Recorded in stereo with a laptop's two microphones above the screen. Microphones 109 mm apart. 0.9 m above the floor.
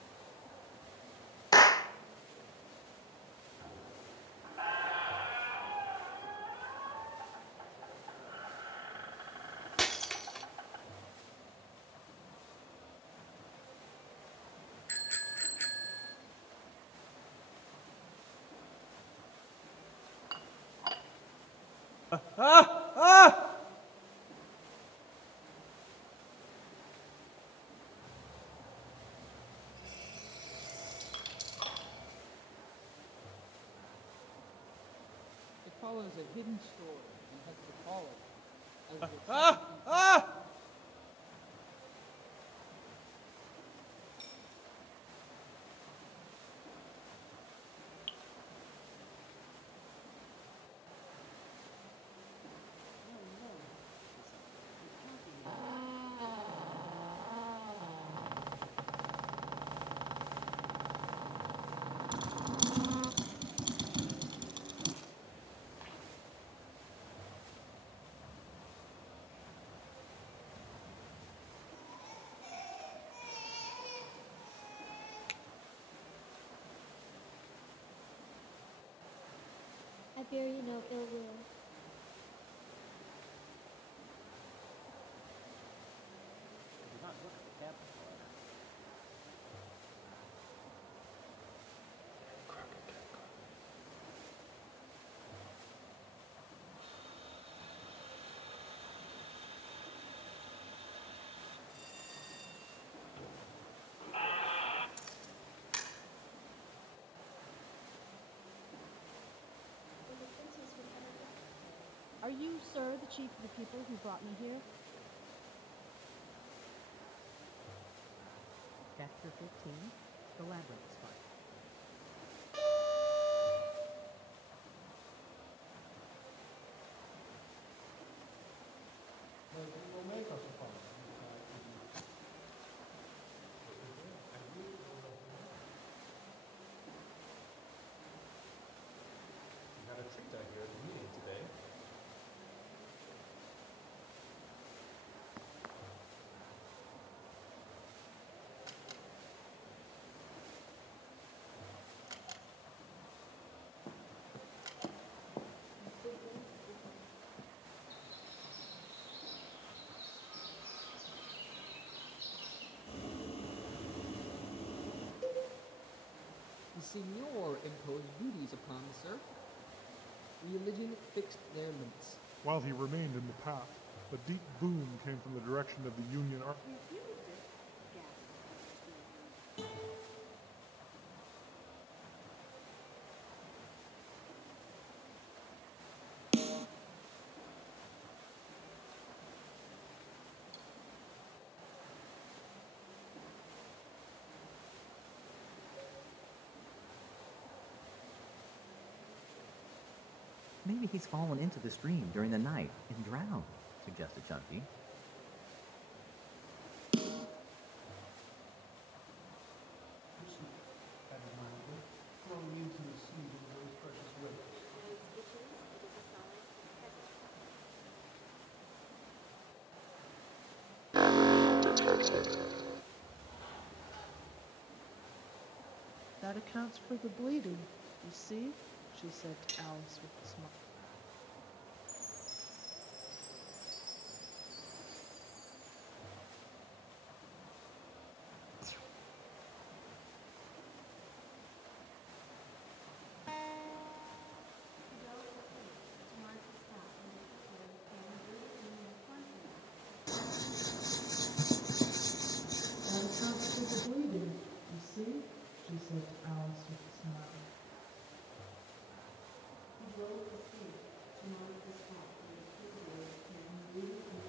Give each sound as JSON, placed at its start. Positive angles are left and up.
{"t": 1.5, "sound": "a clap", "side_deg": 35, "distance_m": 0.7}
{"t": 3.6, "sound": "a squeak", "side_deg": -35, "distance_m": 3.5}
{"t": 9.8, "sound": "breaking glass", "side_deg": 0, "distance_m": 0.7}
{"t": 14.9, "sound": "a bicycle bell", "side_deg": 20, "distance_m": 2.0}
{"t": 20.3, "sound": "dishes clattering", "side_deg": -35, "distance_m": 1.6}
{"t": 22.1, "sound": "a scream", "side_deg": 25, "distance_m": 0.8}
{"t": 28.0, "sound": "a running tap", "side_deg": -40, "distance_m": 3.5}
{"t": 31.1, "sound": "dishes clattering", "side_deg": 60, "distance_m": 3.0}
{"t": 35.6, "sound": "a woman speaking", "side_deg": -50, "distance_m": 1.3}
{"t": 39.0, "sound": "a scream", "side_deg": 0, "distance_m": 0.5}
{"t": 44.1, "sound": "keys jangling", "side_deg": 40, "distance_m": 8.0}
{"t": 48.1, "sound": "dripping", "side_deg": 15, "distance_m": 0.6}
{"t": 53.0, "sound": "a man speaking", "side_deg": 70, "distance_m": 2.5}
{"t": 55.5, "sound": "a squeak", "side_deg": -45, "distance_m": 0.5}
{"t": 62.1, "sound": "typing on a keyboard", "side_deg": -45, "distance_m": 3.5}
{"t": 65.3, "sound": "ticking", "side_deg": -20, "distance_m": 8.0}
{"t": 71.7, "sound": "a baby crying", "side_deg": 70, "distance_m": 5.5}
{"t": 75.3, "sound": "a finger snap", "side_deg": 70, "distance_m": 0.6}
{"t": 80.2, "sound": "a woman speaking", "side_deg": 65, "distance_m": 1.2}
{"t": 86.8, "sound": "a man speaking", "side_deg": -30, "distance_m": 2.5}
{"t": 92.2, "sound": "whispering", "side_deg": -10, "distance_m": 5.0}
{"t": 96.8, "sound": "crushing", "side_deg": -65, "distance_m": 2.0}
{"t": 101.7, "sound": "a bell", "side_deg": 0, "distance_m": 6.5}
{"t": 103.2, "sound": "a squeak", "side_deg": 70, "distance_m": 1.0}
{"t": 105.0, "sound": "a camera shutter", "side_deg": 5, "distance_m": 4.0}
{"t": 110.1, "sound": "a woman speaking", "side_deg": 65, "distance_m": 3.5}
{"t": 112.2, "sound": "a woman speaking", "side_deg": -50, "distance_m": 0.6}
{"t": 119.0, "sound": "a man speaking", "side_deg": -30, "distance_m": 0.7}
{"t": 122.5, "sound": "an alarm", "side_deg": -5, "distance_m": 9.0}
{"t": 129.5, "sound": "a man speaking", "side_deg": 60, "distance_m": 5.0}
{"t": 131.9, "sound": "tape being pulled", "side_deg": 10, "distance_m": 2.0}
{"t": 133.7, "sound": "a man speaking", "side_deg": 10, "distance_m": 4.0}
{"t": 139.8, "sound": "a man speaking", "side_deg": 35, "distance_m": 3.5}
{"t": 145.4, "sound": "a crack", "side_deg": -10, "distance_m": 2.0}
{"t": 148.7, "sound": "a camera shutter", "side_deg": -30, "distance_m": 3.0}
{"t": 153.9, "sound": "footsteps", "side_deg": 60, "distance_m": 2.0}
{"t": 157.9, "sound": "a bird", "side_deg": -25, "distance_m": 3.0}
{"t": 162.8, "sound": "boiling", "side_deg": 65, "distance_m": 3.0}
{"t": 165.2, "sound": "a cowbell", "side_deg": 0, "distance_m": 4.5}
{"t": 166.8, "sound": "a man speaking", "side_deg": 40, "distance_m": 1.0}
{"t": 172.4, "sound": "a man speaking", "side_deg": -30, "distance_m": 0.8}
{"t": 176.6, "sound": "a woman speaking", "side_deg": -10, "distance_m": 1.9}
{"t": 179.6, "sound": "a guitar", "side_deg": 75, "distance_m": 9.5}
{"t": 186.3, "sound": "a snare drum", "side_deg": -75, "distance_m": 0.6}
{"t": 190.5, "sound": "cutlery clinking", "side_deg": -25, "distance_m": 1.8}
{"t": 195.7, "sound": "a cowbell", "side_deg": 20, "distance_m": 7.0}
{"t": 200.7, "sound": "a man speaking", "side_deg": -25, "distance_m": 0.8}
{"t": 206.9, "sound": "a snare drum", "side_deg": -50, "distance_m": 2.0}
{"t": 210.2, "sound": "a man speaking", "side_deg": 50, "distance_m": 6.0}
{"t": 214.5, "sound": "a woman speaking", "side_deg": -15, "distance_m": 3.0}
{"t": 220.9, "sound": "an alarm", "side_deg": -40, "distance_m": 0.5}
{"t": 223.0, "sound": "a bird", "side_deg": 40, "distance_m": 4.5}
{"t": 226.2, "sound": "a woman speaking", "side_deg": 0, "distance_m": 1.5}
{"t": 229.5, "sound": "cutlery clinking", "side_deg": -80, "distance_m": 1.0}
{"t": 231.9, "sound": "a chime", "side_deg": -10, "distance_m": 4.5}
{"t": 238.6, "sound": "a gunshot", "side_deg": -30, "distance_m": 1.3}
{"t": 243.3, "sound": "a guitar", "side_deg": 15, "distance_m": 5.0}
{"t": 244.9, "sound": "a woman speaking", "side_deg": 10, "distance_m": 8.0}
{"t": 250.1, "sound": "scissors", "side_deg": 35, "distance_m": 0.7}
{"t": 252.9, "sound": "a woman speaking", "side_deg": -25, "distance_m": 5.0}
{"t": 259.8, "sound": "a woman speaking", "side_deg": 85, "distance_m": 8.0}